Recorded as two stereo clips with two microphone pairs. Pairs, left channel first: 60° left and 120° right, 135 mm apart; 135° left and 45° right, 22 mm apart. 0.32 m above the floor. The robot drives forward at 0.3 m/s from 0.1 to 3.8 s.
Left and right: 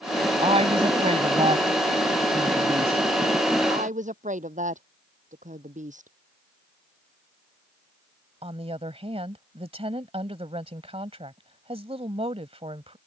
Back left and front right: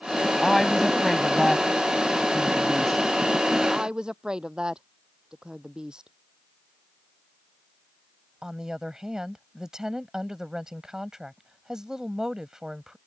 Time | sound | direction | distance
0.4 | a woman speaking | 145° right | ?
3.7 | a woman speaking | 95° right | ?
8.4 | a woman speaking | 100° right | ?